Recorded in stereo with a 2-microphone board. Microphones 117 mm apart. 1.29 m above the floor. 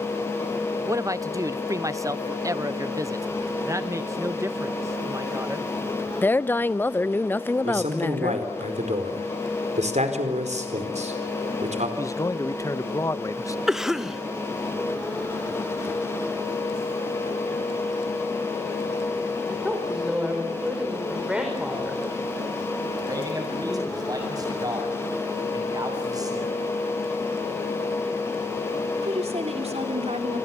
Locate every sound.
0.8 s a man speaking: 25° right (ahead or behind), 0.6 m
3.6 s a woman speaking: 25° right (ahead or behind), 1.0 m
6.2 s a woman speaking: 15° left (ahead or behind), 0.6 m
7.6 s a man speaking: 80° right, 4.5 m
12.0 s a man speaking: 30° left (ahead or behind), 1.3 m
13.7 s a cough: 5° right (ahead or behind), 0.8 m
19.5 s a woman speaking: 10° right (ahead or behind), 5 m
23.1 s a man speaking: 30° right (ahead or behind), 7 m
29.0 s a woman speaking: 65° right (ahead or behind), 3.5 m